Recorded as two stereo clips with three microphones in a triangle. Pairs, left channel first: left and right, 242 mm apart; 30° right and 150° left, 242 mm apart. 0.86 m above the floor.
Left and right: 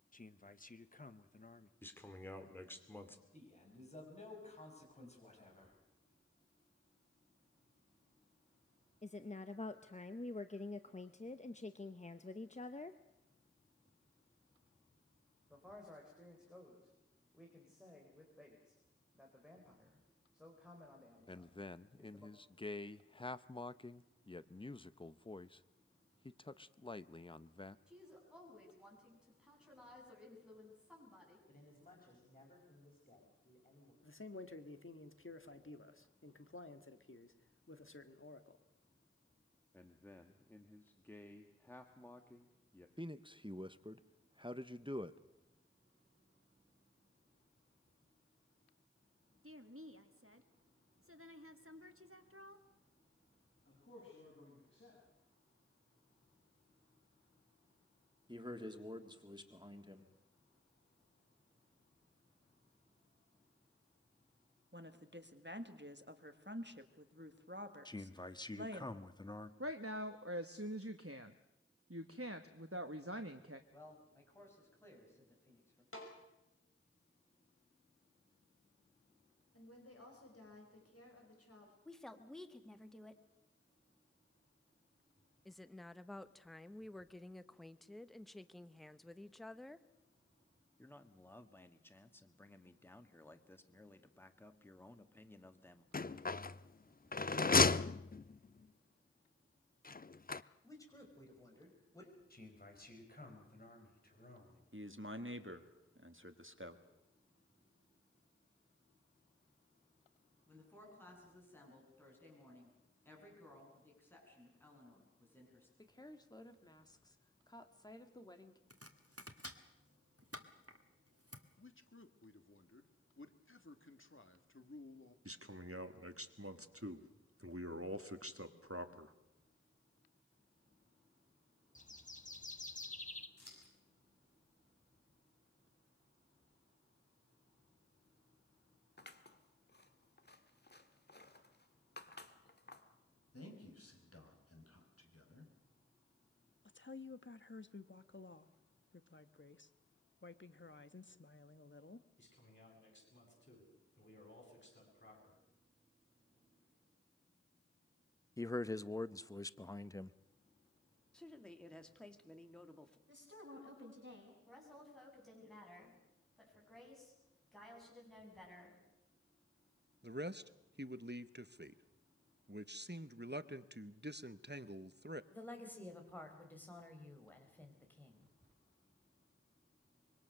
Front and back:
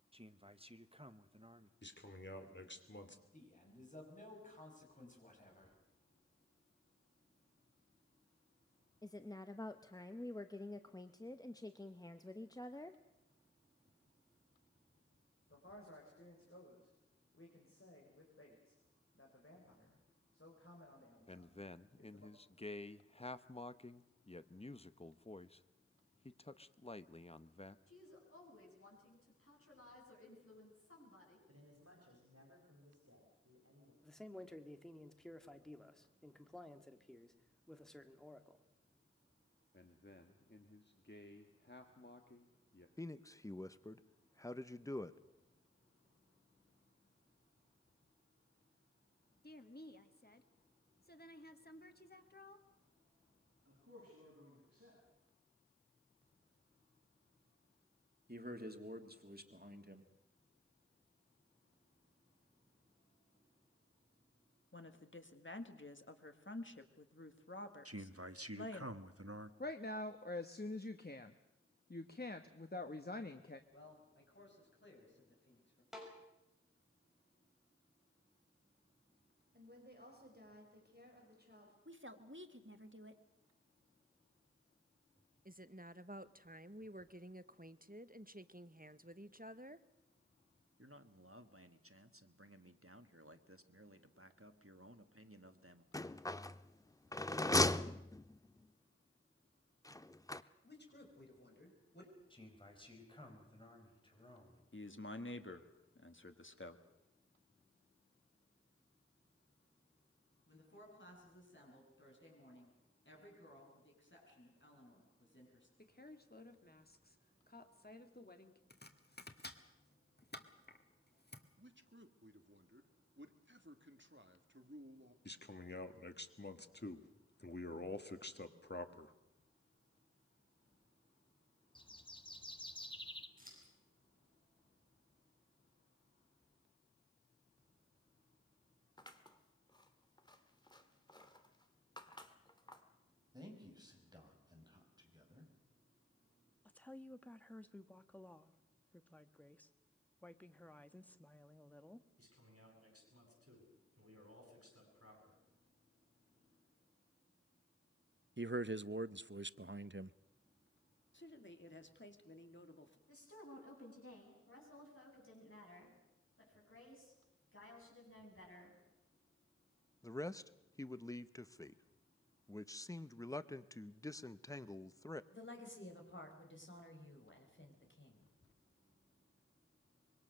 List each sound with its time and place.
0.1 s a man speaking: 105° left, 0.9 m
1.8 s a man speaking: 10° left, 2.5 m
3.3 s a man speaking: 25° left, 6.5 m
9.0 s a woman speaking: 40° left, 0.8 m
15.5 s a man speaking: 5° right, 4.5 m
21.3 s a man speaking: 25° left, 0.7 m
27.9 s a woman speaking: 5° right, 8.5 m
31.5 s a man speaking: 140° left, 4.5 m
34.0 s a man speaking: 55° left, 1.5 m
39.7 s a man speaking: 10° left, 1.4 m
43.0 s a man speaking: 80° right, 0.8 m
49.4 s a woman speaking: 75° right, 1.8 m
53.6 s a man speaking: 125° left, 8 m
58.3 s a man speaking: 160° right, 1.6 m
64.7 s a woman speaking: 55° right, 1.8 m
67.8 s a man speaking: 160° left, 1.2 m
69.6 s a woman speaking: 80° right, 1.0 m
73.7 s a man speaking: 10° left, 6 m
75.9 s a snare drum: 60° left, 5.5 m
79.5 s a woman speaking: 105° left, 5 m
81.8 s a woman speaking: 175° left, 1.7 m
85.5 s a woman speaking: straight behind, 0.8 m
90.8 s a man speaking: 170° left, 1.4 m
95.9 s a rattle: 40° left, 0.6 m
100.6 s a man speaking: 15° left, 6 m
102.3 s a man speaking: 40° left, 5 m
104.7 s a man speaking: 60° right, 1.7 m
110.5 s a woman speaking: 10° left, 7.5 m
115.8 s a woman speaking: 15° left, 2 m
118.7 s chopping: 80° right, 1.6 m
121.6 s a man speaking: 115° left, 1.7 m
125.2 s a man speaking: 75° right, 1.6 m
131.8 s a bird: 35° left, 1.2 m
133.4 s scissors: 95° left, 7 m
139.0 s scissors: 40° left, 1.7 m
143.3 s a man speaking: 75° left, 5.5 m
146.7 s a woman speaking: 50° left, 1.1 m
152.2 s a man speaking: 130° left, 8.5 m
158.4 s a man speaking: 160° left, 0.6 m
161.1 s a man speaking: 5° left, 2 m
163.1 s a woman speaking: 50° right, 6.5 m
164.5 s a woman speaking: straight ahead, 8.5 m
170.0 s a man speaking: 105° right, 0.8 m
175.3 s a woman speaking: 5° left, 4 m